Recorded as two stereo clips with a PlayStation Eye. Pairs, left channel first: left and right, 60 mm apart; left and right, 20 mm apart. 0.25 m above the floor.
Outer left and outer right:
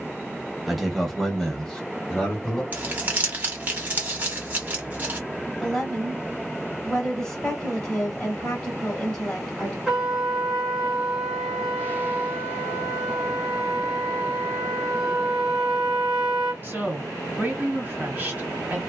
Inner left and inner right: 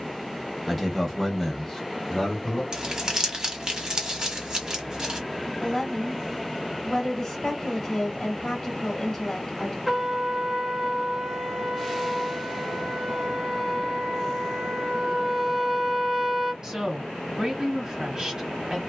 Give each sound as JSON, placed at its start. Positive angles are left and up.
{"t": 0.7, "sound": "a man speaking", "side_deg": 0, "distance_m": 1.0}
{"t": 2.7, "sound": "crumpling", "side_deg": -25, "distance_m": 1.1}
{"t": 5.6, "sound": "a woman speaking", "side_deg": 10, "distance_m": 1.3}
{"t": 9.9, "sound": "a trumpet", "side_deg": -5, "distance_m": 1.6}
{"t": 16.6, "sound": "a woman speaking", "side_deg": -30, "distance_m": 1.8}